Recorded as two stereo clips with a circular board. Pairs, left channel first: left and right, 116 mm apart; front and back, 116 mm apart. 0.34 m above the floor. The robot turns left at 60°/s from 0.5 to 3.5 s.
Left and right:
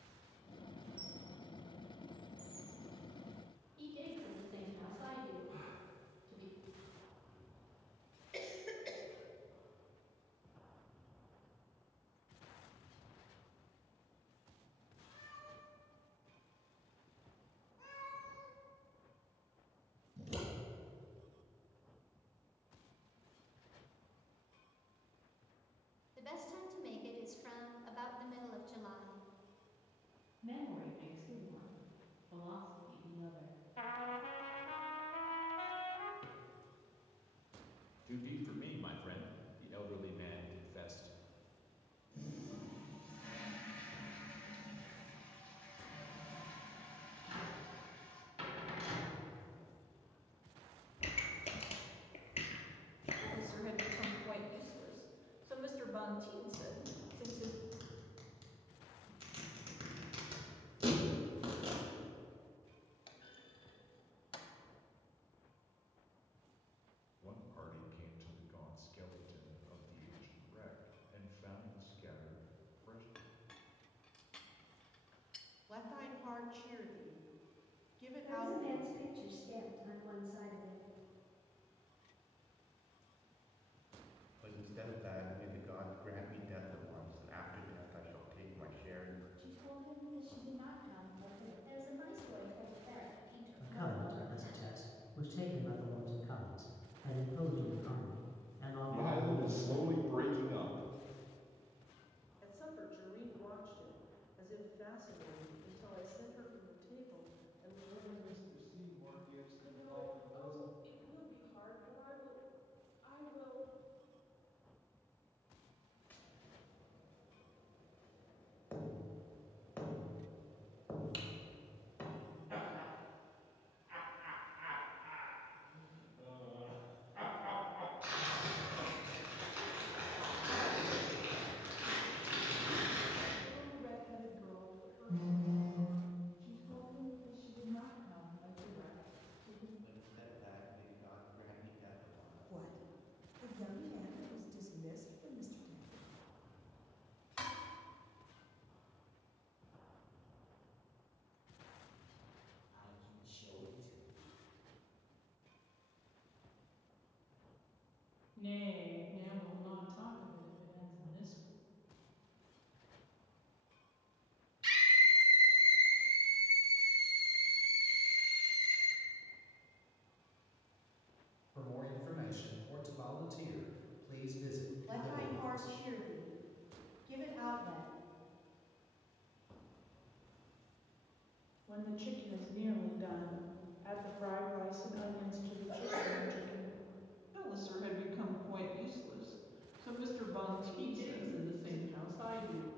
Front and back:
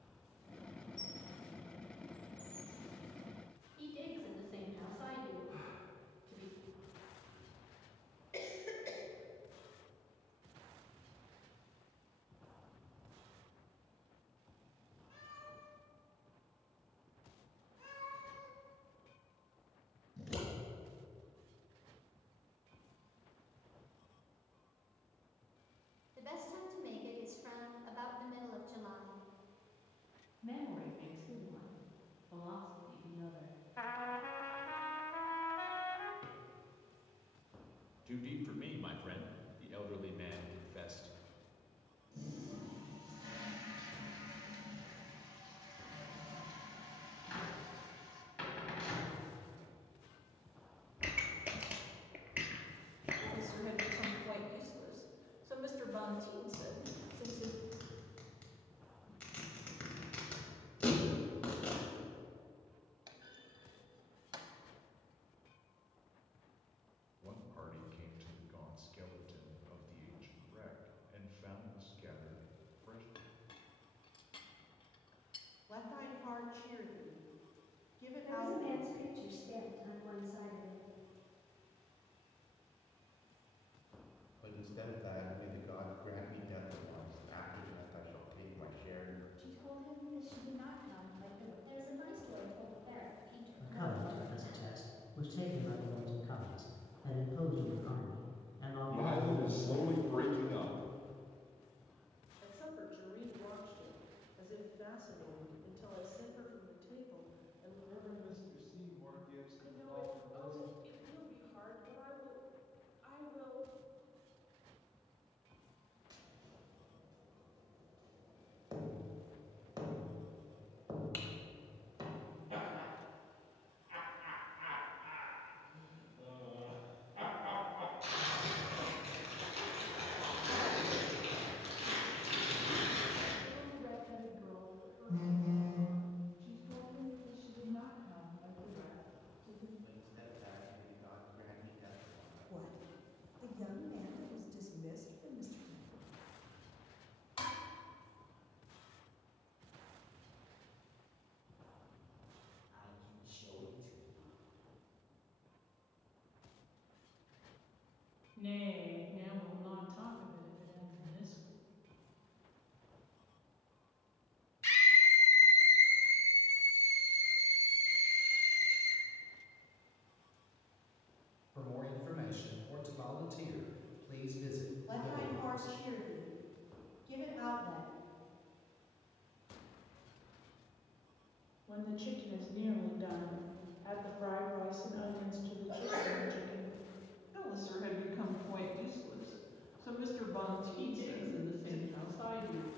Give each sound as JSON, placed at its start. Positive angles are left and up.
{"t": 1.0, "sound": "a squeak", "azimuth_deg": -45, "distance_m": 1.9}
{"t": 3.8, "sound": "a woman speaking", "azimuth_deg": -80, "distance_m": 1.6}
{"t": 5.5, "sound": "a gasp", "azimuth_deg": 125, "distance_m": 2.5}
{"t": 8.3, "sound": "a cough", "azimuth_deg": 5, "distance_m": 1.0}
{"t": 15.1, "sound": "a cat meowing", "azimuth_deg": 150, "distance_m": 1.9}
{"t": 20.2, "sound": "scissors", "azimuth_deg": -90, "distance_m": 2.5}
{"t": 26.2, "sound": "a woman speaking", "azimuth_deg": 175, "distance_m": 1.0}
{"t": 30.4, "sound": "a woman speaking", "azimuth_deg": -90, "distance_m": 1.7}
{"t": 33.8, "sound": "a trumpet", "azimuth_deg": 65, "distance_m": 0.5}
{"t": 36.2, "sound": "a drawer", "azimuth_deg": 130, "distance_m": 0.9}
{"t": 38.1, "sound": "a man speaking", "azimuth_deg": 110, "distance_m": 0.9}
{"t": 42.1, "sound": "a toilet flushing", "azimuth_deg": 160, "distance_m": 1.1}
{"t": 47.2, "sound": "a cupboard door", "azimuth_deg": -80, "distance_m": 2.0}
{"t": 51.0, "sound": "a pop", "azimuth_deg": 105, "distance_m": 1.0}
{"t": 53.2, "sound": "a woman speaking", "azimuth_deg": -145, "distance_m": 1.0}
{"t": 56.5, "sound": "tearing paper", "azimuth_deg": -75, "distance_m": 1.2}
{"t": 63.1, "sound": "a clunk", "azimuth_deg": 130, "distance_m": 0.5}
{"t": 67.2, "sound": "a man speaking", "azimuth_deg": 115, "distance_m": 1.0}
{"t": 73.2, "sound": "a clink", "azimuth_deg": 10, "distance_m": 0.6}
{"t": 75.7, "sound": "a woman speaking", "azimuth_deg": 0, "distance_m": 1.0}
{"t": 78.2, "sound": "a woman speaking", "azimuth_deg": -120, "distance_m": 2.0}
{"t": 84.4, "sound": "a man speaking", "azimuth_deg": -25, "distance_m": 1.3}
{"t": 89.4, "sound": "a woman speaking", "azimuth_deg": -95, "distance_m": 2.0}
{"t": 91.7, "sound": "a woman speaking", "azimuth_deg": -150, "distance_m": 2.0}
{"t": 93.6, "sound": "a man speaking", "azimuth_deg": 40, "distance_m": 1.4}
{"t": 98.9, "sound": "a man speaking", "azimuth_deg": -55, "distance_m": 1.4}
{"t": 102.4, "sound": "a woman speaking", "azimuth_deg": 35, "distance_m": 0.9}
{"t": 107.9, "sound": "a man speaking", "azimuth_deg": -95, "distance_m": 1.9}
{"t": 109.6, "sound": "a woman speaking", "azimuth_deg": 85, "distance_m": 1.7}
{"t": 116.1, "sound": "tapping", "azimuth_deg": 155, "distance_m": 1.0}
{"t": 121.1, "sound": "typing on a keyboard", "azimuth_deg": -65, "distance_m": 1.0}
{"t": 122.5, "sound": "laughter", "azimuth_deg": -175, "distance_m": 2.5}
{"t": 128.0, "sound": "tearing paper", "azimuth_deg": -165, "distance_m": 1.8}
{"t": 133.4, "sound": "a woman speaking", "azimuth_deg": 170, "distance_m": 1.1}
{"t": 135.1, "sound": "a phone buzzing", "azimuth_deg": -120, "distance_m": 1.4}
{"t": 136.4, "sound": "a woman speaking", "azimuth_deg": 150, "distance_m": 2.5}
{"t": 139.8, "sound": "a man speaking", "azimuth_deg": 130, "distance_m": 1.9}
{"t": 142.5, "sound": "a woman speaking", "azimuth_deg": -135, "distance_m": 1.2}
{"t": 147.4, "sound": "dishes clattering", "azimuth_deg": 10, "distance_m": 1.1}
{"t": 152.7, "sound": "a man speaking", "azimuth_deg": 105, "distance_m": 2.5}
{"t": 158.4, "sound": "a woman speaking", "azimuth_deg": 105, "distance_m": 1.1}
{"t": 164.6, "sound": "a scream", "azimuth_deg": -60, "distance_m": 1.4}
{"t": 171.6, "sound": "a man speaking", "azimuth_deg": 50, "distance_m": 1.4}
{"t": 174.9, "sound": "a woman speaking", "azimuth_deg": -50, "distance_m": 2.5}
{"t": 181.7, "sound": "a woman speaking", "azimuth_deg": 35, "distance_m": 1.2}
{"t": 185.7, "sound": "a sneeze", "azimuth_deg": 150, "distance_m": 2.0}
{"t": 187.3, "sound": "a woman speaking", "azimuth_deg": -65, "distance_m": 1.7}
{"t": 190.8, "sound": "a woman speaking", "azimuth_deg": -50, "distance_m": 1.4}